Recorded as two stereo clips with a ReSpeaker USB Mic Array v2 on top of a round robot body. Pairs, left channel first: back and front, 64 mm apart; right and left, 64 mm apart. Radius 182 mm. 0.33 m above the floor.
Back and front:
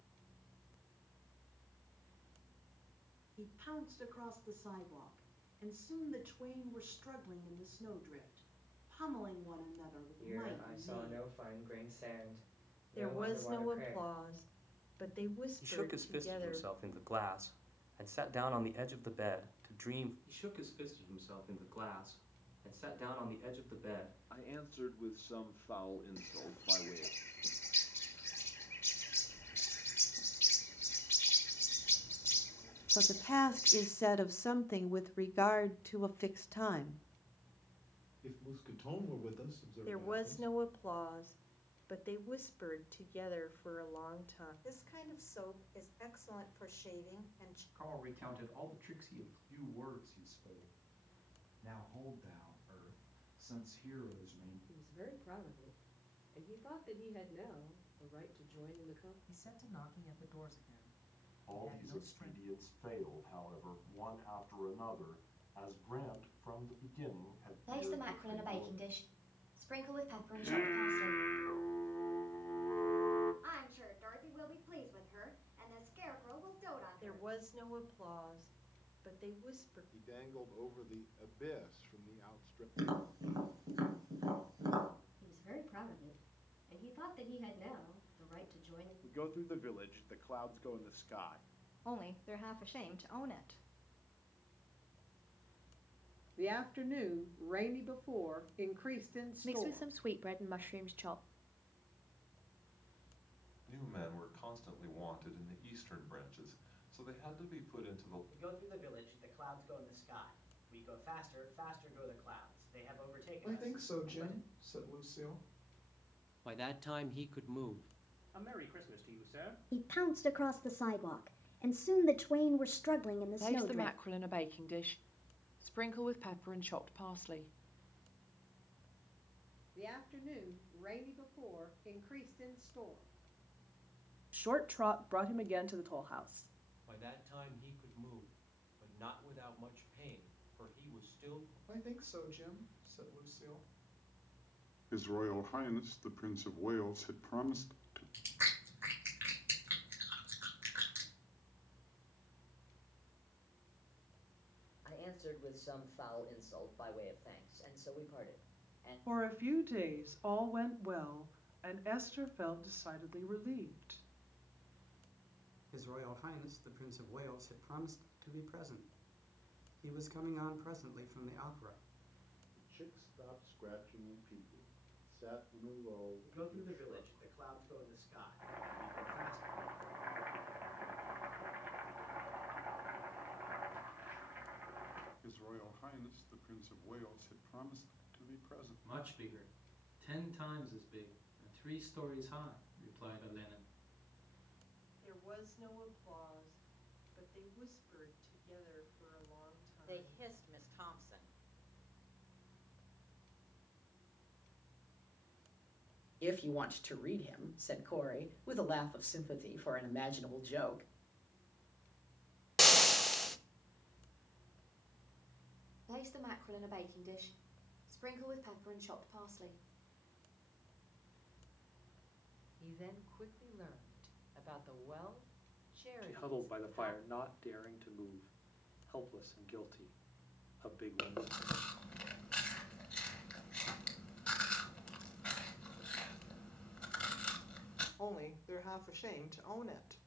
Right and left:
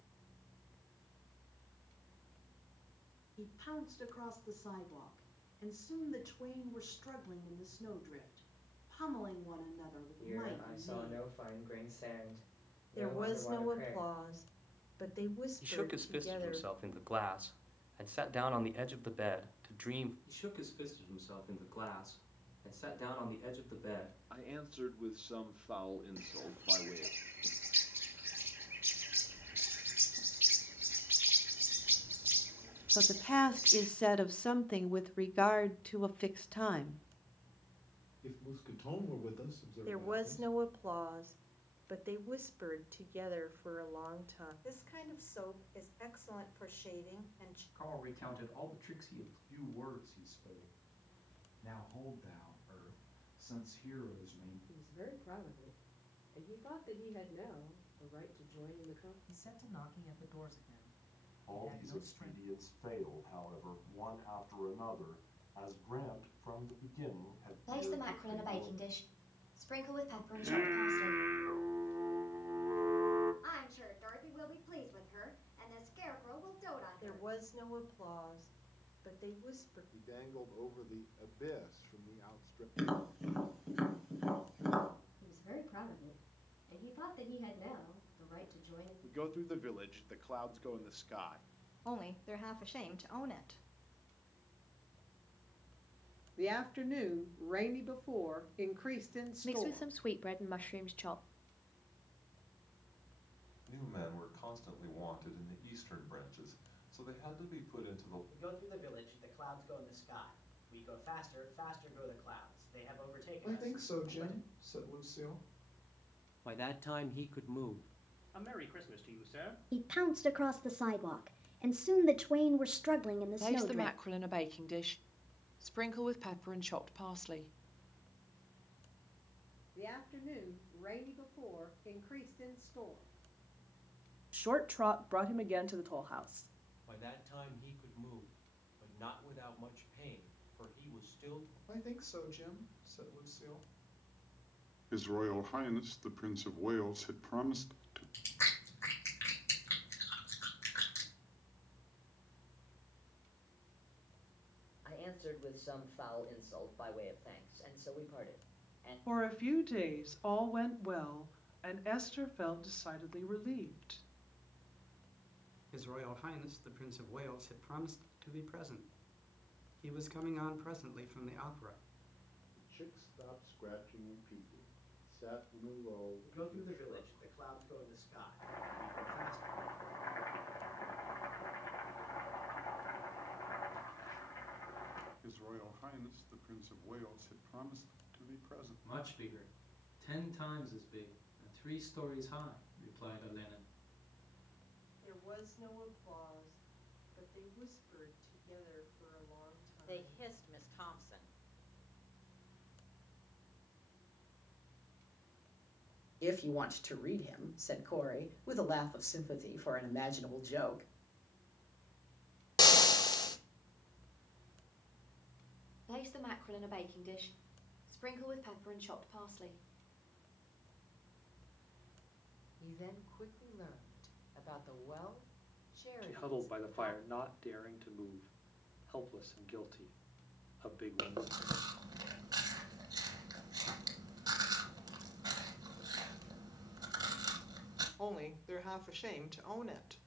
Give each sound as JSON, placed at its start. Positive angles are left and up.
{"t": 3.4, "sound": "a woman speaking", "azimuth_deg": -65, "distance_m": 5.0}
{"t": 10.2, "sound": "a man speaking", "azimuth_deg": -65, "distance_m": 2.5}
{"t": 13.0, "sound": "a woman speaking", "azimuth_deg": -120, "distance_m": 1.7}
{"t": 15.6, "sound": "a man speaking", "azimuth_deg": 30, "distance_m": 1.2}
{"t": 20.3, "sound": "a man speaking", "azimuth_deg": -65, "distance_m": 5.0}
{"t": 24.3, "sound": "a man speaking", "azimuth_deg": 155, "distance_m": 1.1}
{"t": 26.2, "sound": "a bird", "azimuth_deg": 135, "distance_m": 1.2}
{"t": 33.0, "sound": "a woman speaking", "azimuth_deg": -155, "distance_m": 1.0}
{"t": 38.2, "sound": "a man speaking", "azimuth_deg": -110, "distance_m": 2.0}
{"t": 39.9, "sound": "a woman speaking", "azimuth_deg": 135, "distance_m": 1.2}
{"t": 44.6, "sound": "a woman speaking", "azimuth_deg": -140, "distance_m": 1.9}
{"t": 47.8, "sound": "a man speaking", "azimuth_deg": -65, "distance_m": 5.5}
{"t": 49.5, "sound": "a man speaking", "azimuth_deg": -55, "distance_m": 3.0}
{"t": 54.7, "sound": "a woman speaking", "azimuth_deg": -95, "distance_m": 2.0}
{"t": 59.3, "sound": "a man speaking", "azimuth_deg": -135, "distance_m": 2.5}
{"t": 61.5, "sound": "a man speaking", "azimuth_deg": -120, "distance_m": 4.0}
{"t": 67.7, "sound": "a woman speaking", "azimuth_deg": -60, "distance_m": 3.0}
{"t": 70.3, "sound": "singing", "azimuth_deg": 130, "distance_m": 1.7}
{"t": 73.4, "sound": "a woman speaking", "azimuth_deg": -60, "distance_m": 4.5}
{"t": 77.0, "sound": "a woman speaking", "azimuth_deg": -80, "distance_m": 2.0}
{"t": 79.9, "sound": "a man speaking", "azimuth_deg": -110, "distance_m": 1.4}
{"t": 82.8, "sound": "tapping", "azimuth_deg": 0, "distance_m": 2.5}
{"t": 85.2, "sound": "a woman speaking", "azimuth_deg": -95, "distance_m": 4.5}
{"t": 89.0, "sound": "a man speaking", "azimuth_deg": 170, "distance_m": 1.1}
{"t": 91.8, "sound": "a woman speaking", "azimuth_deg": -150, "distance_m": 1.3}
{"t": 96.4, "sound": "a woman speaking", "azimuth_deg": 25, "distance_m": 1.2}
{"t": 99.4, "sound": "a woman speaking", "azimuth_deg": -40, "distance_m": 0.9}
{"t": 103.7, "sound": "a man speaking", "azimuth_deg": -110, "distance_m": 3.0}
{"t": 108.3, "sound": "a man speaking", "azimuth_deg": -65, "distance_m": 5.5}
{"t": 113.4, "sound": "a woman speaking", "azimuth_deg": -110, "distance_m": 3.0}
{"t": 116.5, "sound": "a man speaking", "azimuth_deg": -90, "distance_m": 1.0}
{"t": 118.3, "sound": "a man speaking", "azimuth_deg": -20, "distance_m": 1.8}
{"t": 119.7, "sound": "a woman speaking", "azimuth_deg": 155, "distance_m": 1.0}
{"t": 123.4, "sound": "a woman speaking", "azimuth_deg": -170, "distance_m": 0.8}
{"t": 129.8, "sound": "a woman speaking", "azimuth_deg": -75, "distance_m": 1.7}
{"t": 134.3, "sound": "a woman speaking", "azimuth_deg": 40, "distance_m": 0.9}
{"t": 136.9, "sound": "a man speaking", "azimuth_deg": -55, "distance_m": 3.0}
{"t": 141.7, "sound": "a woman speaking", "azimuth_deg": -55, "distance_m": 3.0}
{"t": 144.9, "sound": "a man speaking", "azimuth_deg": 180, "distance_m": 1.5}
{"t": 148.1, "sound": "chewing", "azimuth_deg": -50, "distance_m": 3.0}
{"t": 154.8, "sound": "a man speaking", "azimuth_deg": -150, "distance_m": 1.8}
{"t": 159.1, "sound": "a woman speaking", "azimuth_deg": -25, "distance_m": 1.6}
{"t": 165.7, "sound": "a man speaking", "azimuth_deg": 10, "distance_m": 2.0}
{"t": 172.6, "sound": "a man speaking", "azimuth_deg": -50, "distance_m": 1.5}
{"t": 176.2, "sound": "a man speaking", "azimuth_deg": -60, "distance_m": 5.0}
{"t": 178.4, "sound": "boiling", "azimuth_deg": -65, "distance_m": 2.5}
{"t": 185.2, "sound": "a man speaking", "azimuth_deg": 135, "distance_m": 1.5}
{"t": 188.8, "sound": "a man speaking", "azimuth_deg": -70, "distance_m": 5.5}
{"t": 195.0, "sound": "a woman speaking", "azimuth_deg": -100, "distance_m": 4.0}
{"t": 199.9, "sound": "a woman speaking", "azimuth_deg": -45, "distance_m": 1.8}
{"t": 206.2, "sound": "a woman speaking", "azimuth_deg": -125, "distance_m": 1.9}
{"t": 212.6, "sound": "frying", "azimuth_deg": -95, "distance_m": 0.8}
{"t": 215.9, "sound": "a woman speaking", "azimuth_deg": -30, "distance_m": 2.0}
{"t": 222.6, "sound": "a woman speaking", "azimuth_deg": -70, "distance_m": 2.0}
{"t": 226.0, "sound": "a man speaking", "azimuth_deg": -140, "distance_m": 1.8}
{"t": 231.0, "sound": "chewing", "azimuth_deg": 105, "distance_m": 0.8}
{"t": 238.0, "sound": "a woman speaking", "azimuth_deg": 175, "distance_m": 1.5}